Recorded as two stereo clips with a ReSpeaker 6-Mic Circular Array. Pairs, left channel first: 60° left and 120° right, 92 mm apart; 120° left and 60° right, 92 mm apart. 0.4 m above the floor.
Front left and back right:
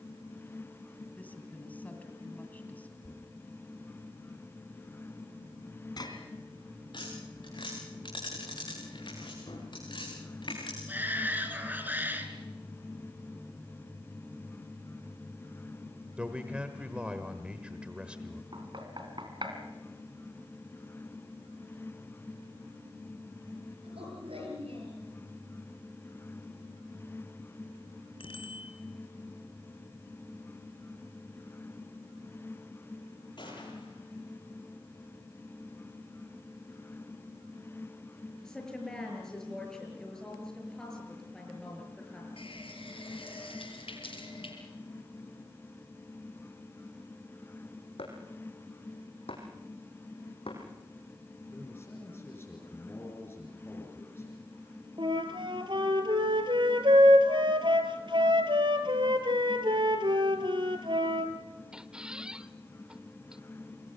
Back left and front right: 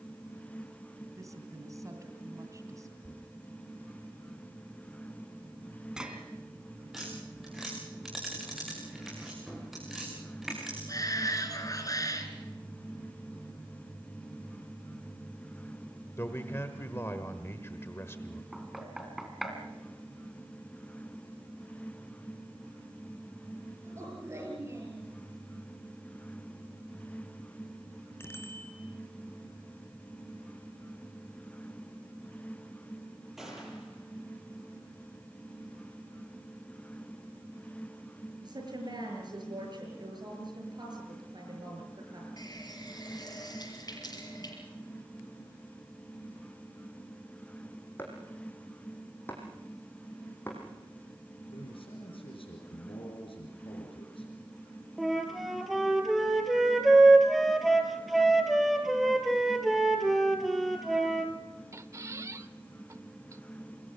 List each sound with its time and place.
1.2 s a woman speaking: 10° right, 2.5 m
3.0 s knocking: 20° left, 3 m
6.9 s tapping: 25° left, 6.5 m
10.9 s a shout: 170° left, 4.5 m
16.2 s a man speaking: 165° left, 1.3 m
18.5 s knocking: 150° right, 2.5 m
23.8 s a woman speaking: 120° right, 8 m
28.2 s a bicycle bell: 55° left, 3.5 m
33.4 s a gunshot: 25° left, 8 m
38.4 s a woman speaking: 25° right, 7 m
42.4 s a running tap: 75° left, 6.5 m
48.0 s chopping: 50° left, 5 m
51.5 s a man speaking: 125° left, 5.5 m
55.0 s a flute: 150° right, 2 m
61.7 s a squeak: 45° right, 0.6 m